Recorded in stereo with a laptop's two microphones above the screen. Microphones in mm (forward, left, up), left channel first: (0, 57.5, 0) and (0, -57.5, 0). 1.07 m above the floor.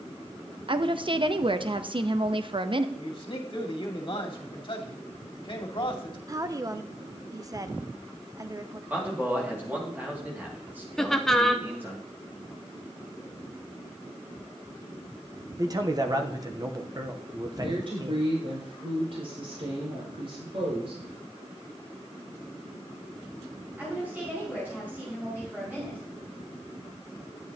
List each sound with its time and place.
0.7 s a woman speaking: 45° right (ahead or behind), 0.8 m
3.0 s a man speaking: 50° left (ahead or behind), 2.5 m
6.3 s a woman speaking: 30° right (ahead or behind), 0.6 m
8.9 s a man speaking: 15° right (ahead or behind), 2 m
11.0 s laughter: 5° left (ahead or behind), 0.7 m
15.6 s a man speaking: 35° right (ahead or behind), 0.8 m
17.6 s a woman speaking: 55° right (ahead or behind), 5 m
23.8 s a woman speaking: 15° right (ahead or behind), 5.5 m